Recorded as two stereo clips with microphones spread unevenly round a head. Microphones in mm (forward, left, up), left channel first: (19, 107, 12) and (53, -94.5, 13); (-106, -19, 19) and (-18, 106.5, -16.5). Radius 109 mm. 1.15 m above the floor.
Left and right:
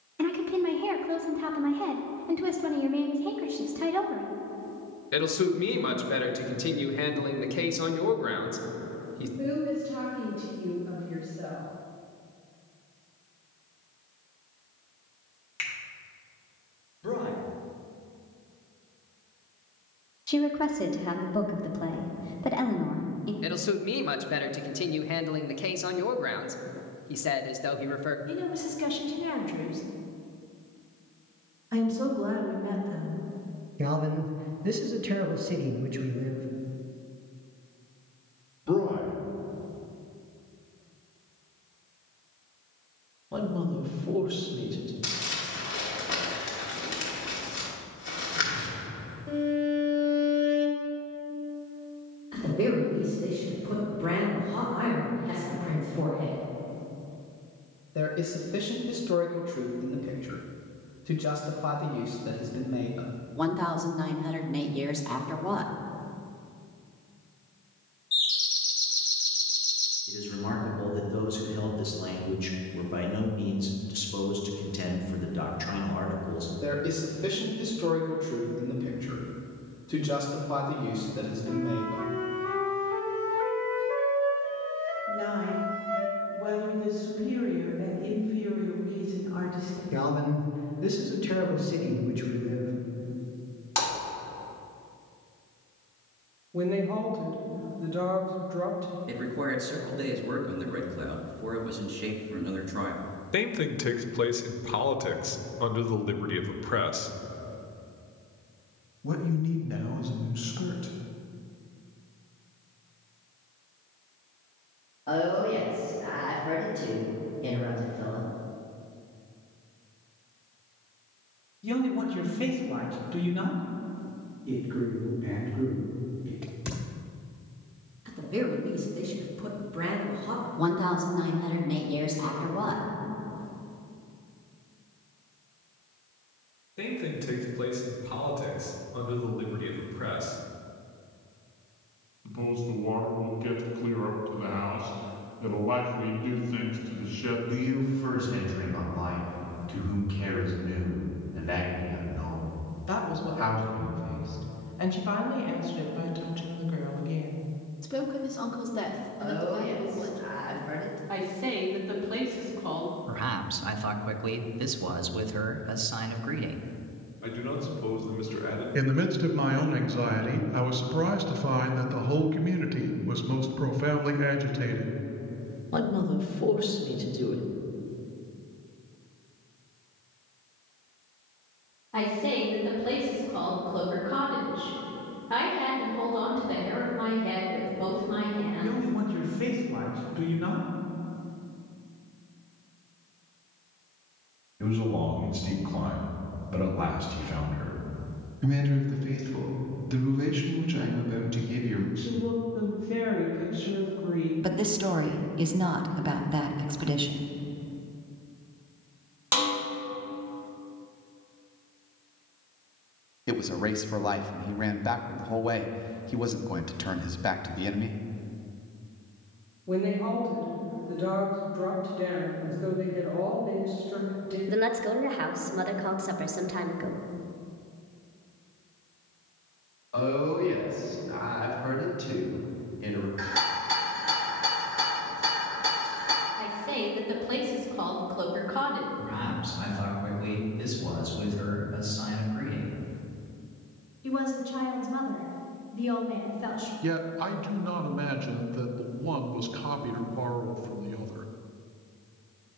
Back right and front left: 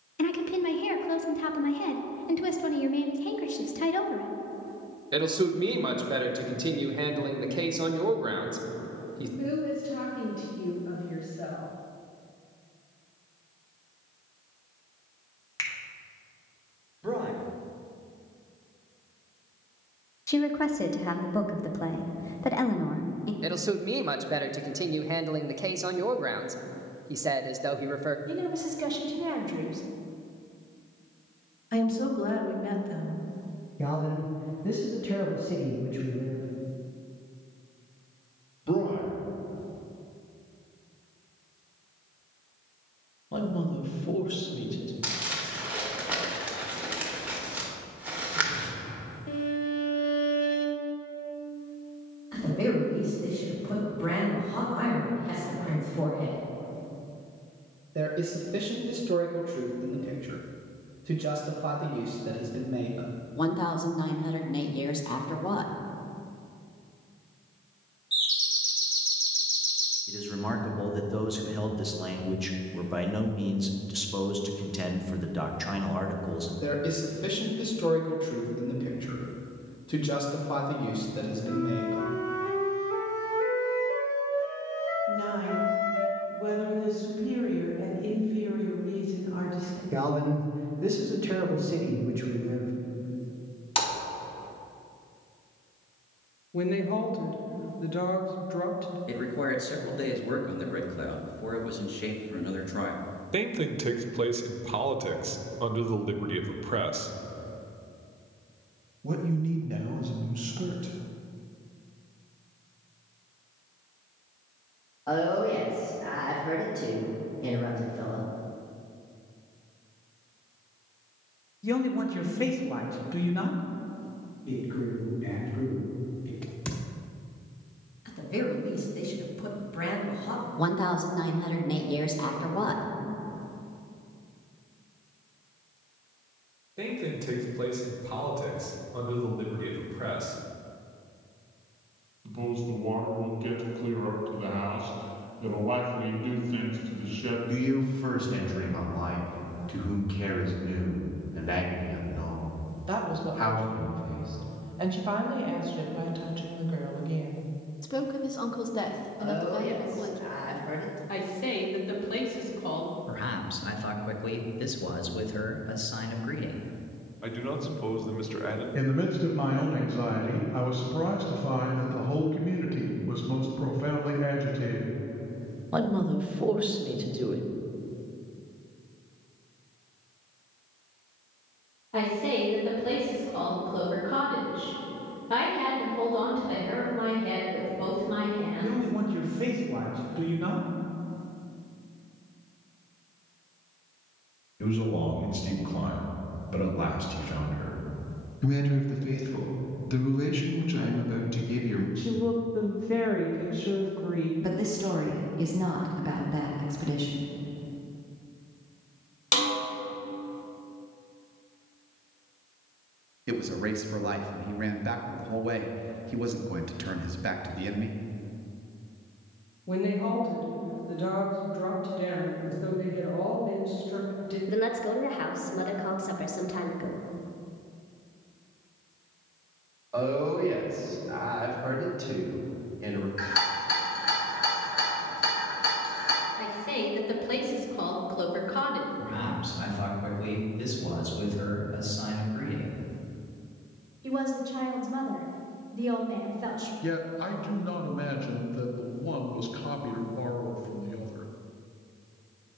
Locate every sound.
0.2 s a woman speaking: 155° right, 0.6 m
5.1 s a man speaking: 105° left, 0.8 m
9.4 s a woman speaking: 160° right, 1.1 m
15.6 s a finger snap: 165° left, 1.1 m
17.0 s a man speaking: 135° left, 1.5 m
20.3 s a woman speaking: 155° left, 0.6 m
23.4 s a man speaking: 115° left, 0.5 m
28.3 s a woman speaking: 115° left, 1.2 m
31.7 s a woman speaking: 155° right, 1.1 m
33.8 s a man speaking: 40° right, 0.8 m
38.7 s a man speaking: straight behind, 1.7 m
43.3 s a man speaking: 170° right, 1.1 m
45.0 s crumpling: 140° left, 1.6 m
49.3 s a violin: 160° right, 0.8 m
52.3 s a woman speaking: 165° left, 2.5 m
58.0 s a man speaking: 80° left, 0.7 m
63.4 s a woman speaking: 175° right, 0.6 m
68.1 s a doorbell: 130° left, 2.5 m
70.1 s a man speaking: 135° left, 0.8 m
76.6 s a man speaking: 170° left, 1.1 m
81.5 s a flute: straight behind, 1.6 m
85.1 s a woman speaking: straight behind, 1.4 m
89.9 s a man speaking: 125° left, 1.6 m
93.8 s a splash: 175° left, 2 m
96.5 s a woman speaking: 155° right, 0.9 m
99.1 s a man speaking: 125° right, 0.9 m
103.3 s a man speaking: 85° left, 0.6 m
109.0 s a man speaking: 80° left, 0.7 m
115.1 s a woman speaking: 170° left, 1.6 m
121.6 s a man speaking: 160° left, 1.0 m
124.5 s a man speaking: 150° right, 1.6 m
126.4 s a crack: 160° right, 0.7 m
128.1 s a woman speaking: 145° right, 1.6 m
130.6 s a woman speaking: 170° left, 1.1 m
136.8 s a man speaking: 120° left, 1.3 m
142.2 s a man speaking: 100° left, 1.6 m
147.5 s a man speaking: 170° left, 1.9 m
152.9 s a woman speaking: 110° left, 1.4 m
157.8 s a woman speaking: 165° left, 0.8 m
159.2 s a woman speaking: 165° right, 2 m
161.1 s a woman speaking: 155° right, 1.7 m
163.1 s a man speaking: 90° right, 0.5 m
167.2 s a man speaking: 145° left, 1.1 m
168.8 s a man speaking: 40° right, 0.7 m
175.7 s a man speaking: 115° left, 0.8 m
181.9 s a woman speaking: straight behind, 1.9 m
188.6 s a man speaking: 115° left, 1.0 m
194.6 s a man speaking: 165° right, 1.8 m
198.4 s a man speaking: 135° right, 1.5 m
201.9 s a woman speaking: 150° left, 1.0 m
204.4 s a woman speaking: 15° right, 0.6 m
209.3 s a snare drum: 160° right, 2.5 m
213.3 s a man speaking: 30° left, 0.5 m
219.7 s a woman speaking: straight behind, 1.4 m
224.5 s a woman speaking: 85° right, 0.6 m
229.9 s a woman speaking: 125° left, 2 m
233.2 s a rattle: 140° right, 1.9 m
236.4 s a woman speaking: 155° right, 1.4 m
239.0 s a man speaking: 165° right, 2.5 m
244.0 s a woman speaking: 115° left, 1.7 m
246.8 s a man speaking: 85° right, 0.6 m